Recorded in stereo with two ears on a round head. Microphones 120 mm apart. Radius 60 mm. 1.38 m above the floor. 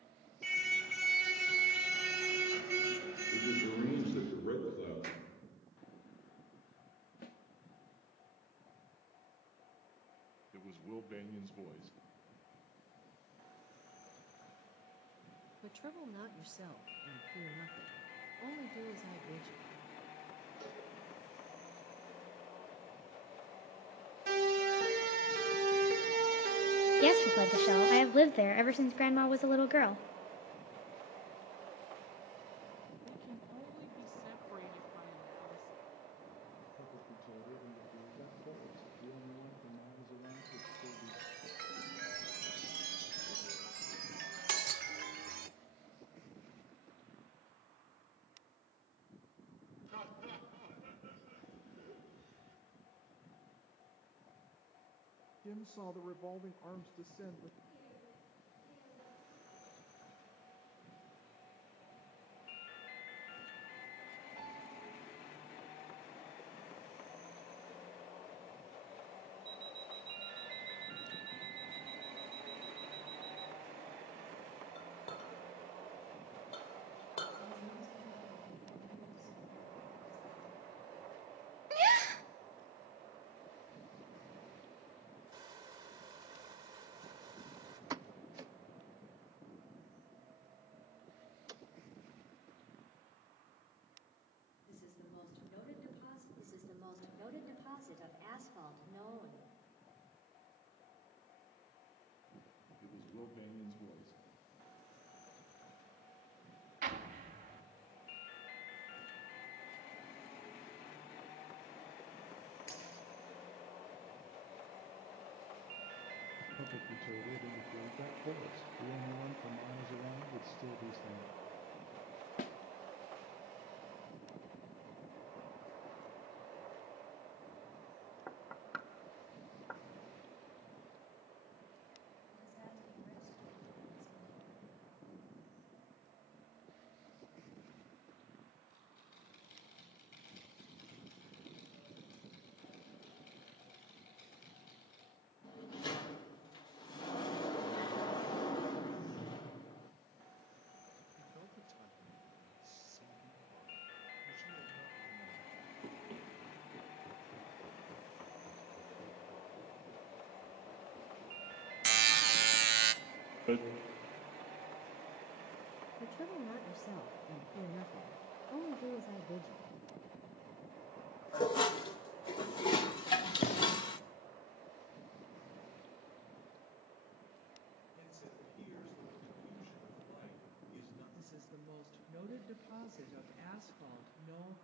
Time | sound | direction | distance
0.4 | a car horn | 5° left (ahead or behind) | 5 m
3.3 | a man speaking | 80° left | 4.5 m
5.0 | a clap | 75° right (ahead or behind) | 2.5 m
7.2 | a snare drum | 70° left (ahead or behind) | 1.4 m
10.5 | a man speaking | 10° right (ahead or behind) | 1.5 m
15.6 | a woman speaking | 35° right (ahead or behind) | 0.9 m
20.6 | a cowbell | 35° right (ahead or behind) | 6.5 m
24.3 | a siren | 70° right (ahead or behind) | 7.5 m
27.0 | a woman speaking | 55° left (ahead or behind) | 0.5 m
33.0 | a woman speaking | 30° right (ahead or behind) | 1.5 m
36.6 | a man speaking | 65° left (ahead or behind) | 1.5 m
40.2 | a chime | 75° right (ahead or behind) | 0.8 m
44.5 | breaking glass | 65° right (ahead or behind) | 2 m
49.9 | laughter | 55° right (ahead or behind) | 4 m
55.4 | a woman speaking | 10° left (ahead or behind) | 0.9 m
57.7 | a woman speaking | 55° left (ahead or behind) | 7.5 m
64.4 | a piano | 35° right (ahead or behind) | 5 m
69.5 | an alarm clock | 40° right (ahead or behind) | 0.8 m
74.8 | a clink | 50° left (ahead or behind) | 4 m
77.4 | a woman speaking | 60° left (ahead or behind) | 8 m
81.7 | a gasp | 60° right (ahead or behind) | 0.6 m
85.3 | crushing | 30° right (ahead or behind) | 1.6 m
87.9 | a pop | 25° right (ahead or behind) | 0.5 m
94.7 | a woman speaking | 80° left | 4 m
96.4 | a woman speaking | 25° right (ahead or behind) | 4 m
102.8 | a man speaking | 35° left (ahead or behind) | 2 m
106.8 | an explosion | 60° right (ahead or behind) | 2 m
112.7 | a dropped coin | 25° left (ahead or behind) | 7.5 m
116.4 | a man speaking | 70° right (ahead or behind) | 0.9 m
122.4 | a snare drum | 60° left (ahead or behind) | 0.7 m
128.3 | knocking | 5° left (ahead or behind) | 1.2 m
132.3 | a woman speaking | 20° left (ahead or behind) | 7.5 m
138.7 | typing on a keyboard | 70° left (ahead or behind) | 9 m
145.4 | a sliding door | 30° left (ahead or behind) | 0.8 m
151.2 | a man speaking | 55° right (ahead or behind) | 1.8 m
155.8 | running footsteps | 50° right (ahead or behind) | 2.5 m
161.8 | a buzzer | 85° right | 0.7 m
163.5 | hammering | 55° right (ahead or behind) | 1.5 m
166.0 | a woman speaking | 25° left (ahead or behind) | 0.9 m
171.3 | dishes clattering | 35° left (ahead or behind) | 0.8 m
173.4 | a gunshot | 50° left (ahead or behind) | 1.2 m
177.9 | a man speaking | 50° left (ahead or behind) | 7.5 m
181.2 | a woman speaking | 80° right | 1.6 m